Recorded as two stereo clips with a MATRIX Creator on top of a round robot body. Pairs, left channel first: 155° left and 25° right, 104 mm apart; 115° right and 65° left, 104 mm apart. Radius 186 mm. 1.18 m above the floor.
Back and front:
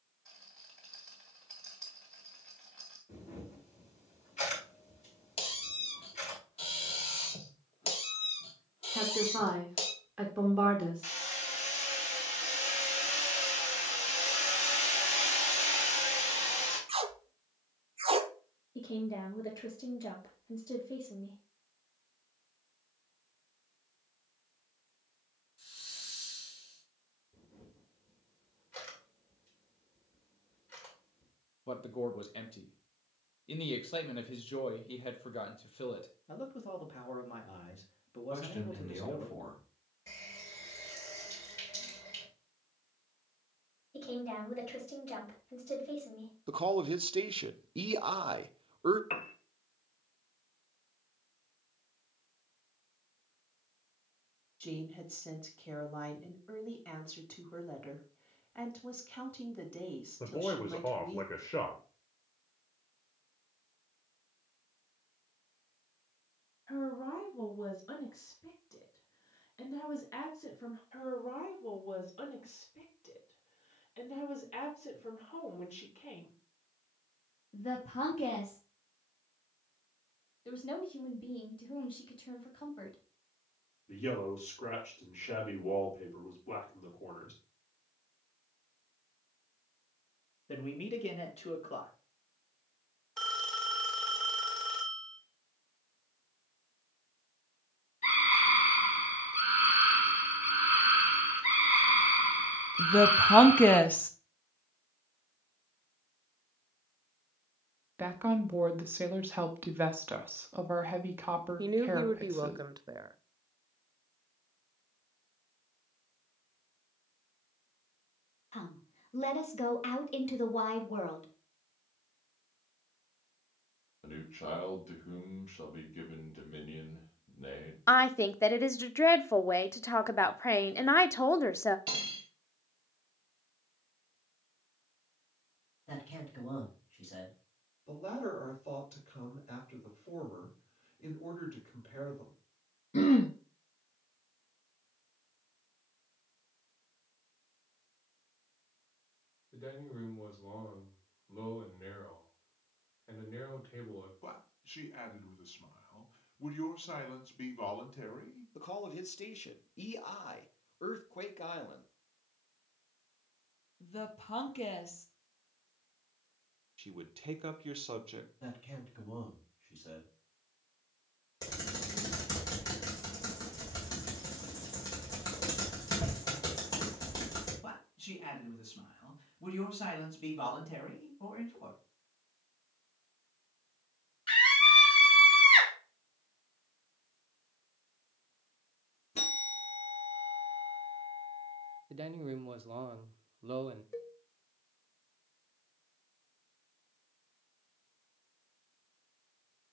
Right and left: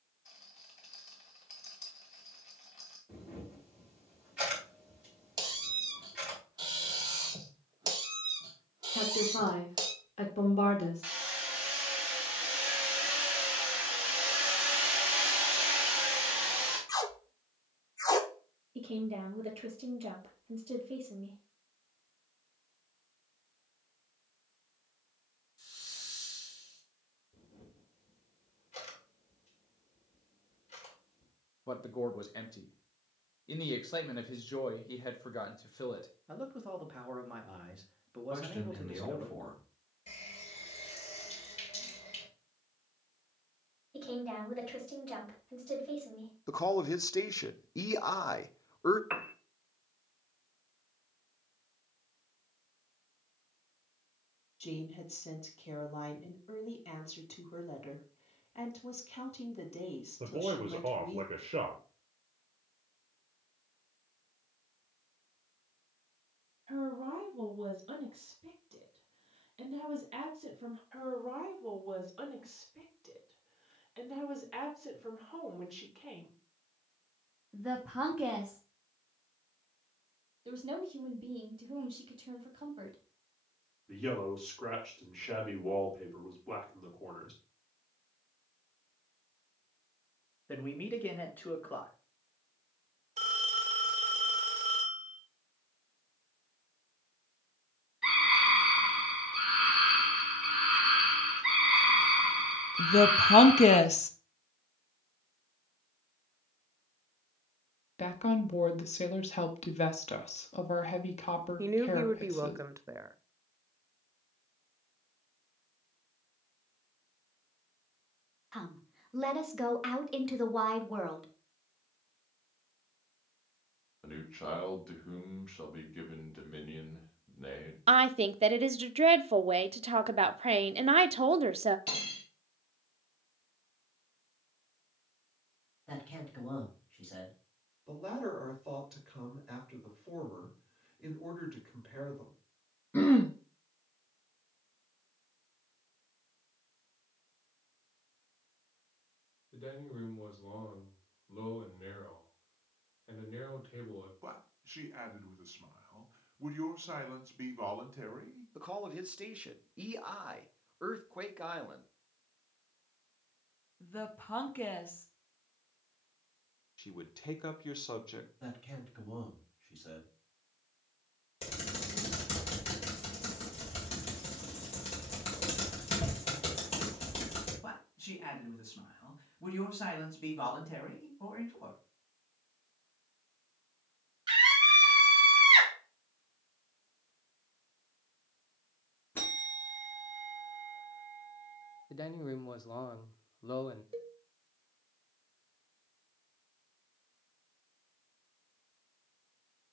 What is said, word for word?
Chapter five At Bombardas. He came down with a twisting jump and stood facing me. But the gourd was empty. In the excitement of his joy, he had forgotten to fill it. I looked with all the power of my eyes, but was unable to discover for. He came down with a twisting jump and stood facing me. The call of his station, E I, er- Jane had sent Caroline an early answer to her letter, and was counting the days. The boy was off read. like a shot. Her arrival was unexpected, and I was absent from her arrival was unexpected, and I was absent from home when she came. The punkus. There was no human being to whom she could turn for comfort. The yellow, scratched and shabby wallpaper was black in the corners. Then we meet again at two o'clock. The punkus. Back on board, the sailors helped divest us of our heavy copper. He knew he would be welcomed there. Come, let us go out into the wide world. A new child to whom shall be given dominion, nay. I think that it is a dreadful way to talk about praying, and I told her so. That can't go on, she said. The latter are thought to come after the former in order to compare them. The dining room was long, low, and narrow, and a narrow table. But, she added with a smile, would your silence be voluntary? The call of his station, E I, Earthquake Island. The punkus. She would take up your subject. That can't go on, she said. But, she added with a smile, would your silence be voluntary or enjoyed? The dining room was long, low, and...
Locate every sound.
0.2 s a rattle: 120° right, 1.5 m
3.1 s a camera shutter: 150° left, 4 m
5.4 s a squeak: 120° left, 0.9 m
8.9 s a woman speaking: 105° right, 1.5 m
11.0 s hammering: 145° left, 1.5 m
16.9 s tape being pulled: 55° right, 0.9 m
18.8 s a woman speaking: 100° left, 3 m
25.6 s a hiss: 165° right, 3 m
27.3 s a camera shutter: 130° right, 2.5 m
31.7 s a man speaking: 170° right, 0.9 m
36.3 s a man speaking: 150° left, 2 m
38.3 s a man speaking: 170° left, 3 m
40.1 s a running tap: 140° right, 3 m
43.9 s a woman speaking: 165° left, 4 m
46.5 s a man speaking: 55° right, 0.7 m
49.1 s a piano: 145° left, 0.7 m
54.6 s a woman speaking: 130° right, 2.5 m
60.2 s a man speaking: 95° left, 0.9 m
66.7 s a woman speaking: 95° left, 2 m
70.9 s a woman speaking: 155° left, 3.5 m
77.5 s a woman speaking: 150° left, 1.3 m
80.5 s a woman speaking: 115° left, 3 m
83.9 s a man speaking: 160° left, 4 m
90.5 s a man speaking: 175° left, 2.0 m
93.2 s a phone ringing: 75° left, 0.6 m
98.0 s a scream: 155° left, 4 m
102.8 s a woman speaking: 125° right, 0.6 m
108.0 s a woman speaking: 95° right, 1.1 m
111.6 s a woman speaking: 15° left, 0.7 m
118.5 s a woman speaking: 155° left, 1.8 m
124.0 s a man speaking: 165° left, 1.8 m
127.9 s a woman speaking: 90° left, 0.6 m
131.9 s cutlery clinking: 75° right, 0.6 m
135.9 s a man speaking: 170° left, 4 m
137.9 s a man speaking: 155° left, 4.5 m
142.9 s throat clearing: 175° left, 0.5 m
149.5 s a man speaking: 140° right, 3 m
154.2 s a man speaking: 135° left, 1.8 m
158.6 s a man speaking: 145° left, 0.9 m
163.8 s a woman speaking: 175° left, 1.4 m
166.8 s a man speaking: 60° right, 0.8 m
168.4 s a man speaking: 155° left, 4.5 m
171.4 s typing on a keyboard: 145° right, 2.0 m
177.6 s a man speaking: 175° right, 3.5 m
184.3 s a scream: 115° left, 2.5 m
189.2 s a bell: 175° left, 2.5 m
191.9 s a man speaking: 60° right, 0.5 m
193.9 s a cowbell: 100° left, 1.3 m